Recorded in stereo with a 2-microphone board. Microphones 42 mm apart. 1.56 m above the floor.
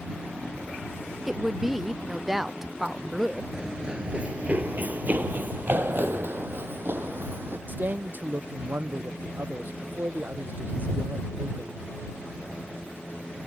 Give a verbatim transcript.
It would be, no doubt, parbleu. Staying to look in wonder at the others before the others did his villain openly.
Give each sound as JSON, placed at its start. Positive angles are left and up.
{"t": 1.3, "sound": "a woman speaking", "side_deg": -5}
{"t": 3.5, "sound": "running footsteps", "side_deg": -10}
{"t": 7.7, "sound": "a man speaking", "side_deg": -45}